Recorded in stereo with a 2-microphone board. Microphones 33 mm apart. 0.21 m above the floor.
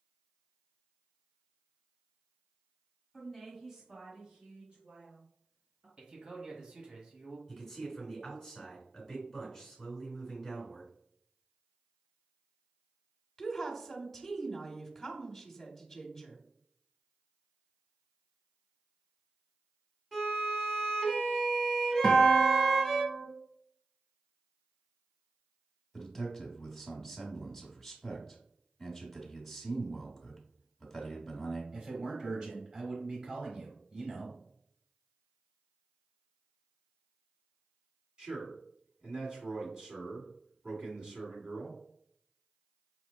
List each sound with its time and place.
3.1 s a woman speaking: 10° left (ahead or behind), 1.7 m; by 5.9 s 55° right (ahead or behind), 3.5 m
6.0 s a man speaking: 25° right (ahead or behind), 1.0 m
7.5 s a man speaking: 5° left (ahead or behind), 1.5 m
13.4 s a woman speaking: 5° left (ahead or behind), 1.1 m
20.1 s a violin: 10° right (ahead or behind), 1.8 m
22.0 s a guitar: 15° left (ahead or behind), 1.5 m
25.9 s a man speaking: 5° left (ahead or behind), 1.1 m
31.7 s a man speaking: 20° right (ahead or behind), 1.6 m
38.2 s a man speaking: 30° right (ahead or behind), 1.7 m